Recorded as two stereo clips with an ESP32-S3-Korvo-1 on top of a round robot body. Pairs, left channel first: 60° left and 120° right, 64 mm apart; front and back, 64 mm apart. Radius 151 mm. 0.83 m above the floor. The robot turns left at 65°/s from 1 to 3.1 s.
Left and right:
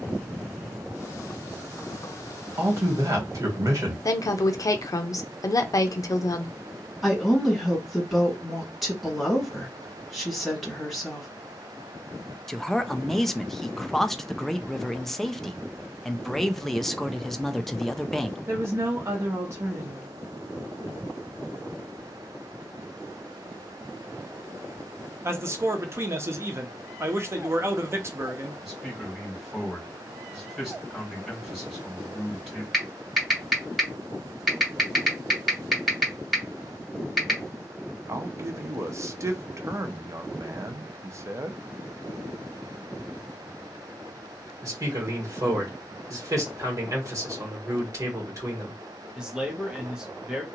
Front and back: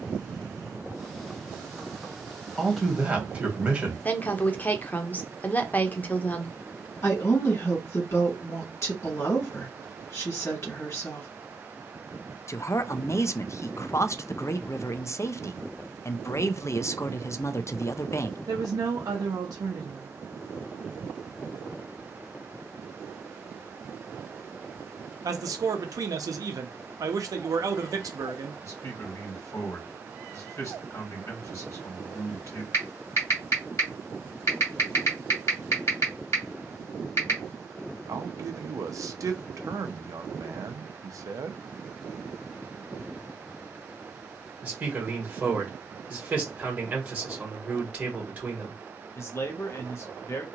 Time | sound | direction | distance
2.6 | a man speaking | 80° right | 1.6 m
4.0 | a woman speaking | 60° left | 0.7 m
7.0 | a woman speaking | 30° right | 1.9 m
12.5 | a man speaking | 25° right | 0.5 m
18.5 | a woman speaking | 160° right | 0.8 m
25.2 | a man speaking | 165° right | 0.8 m
28.6 | a man speaking | 35° right | 1.8 m
32.7 | typing on a keyboard | 35° right | 1.7 m
38.1 | a man speaking | 155° right | 0.7 m
44.6 | a man speaking | 115° right | 1.5 m
49.1 | a man speaking | 45° right | 1.0 m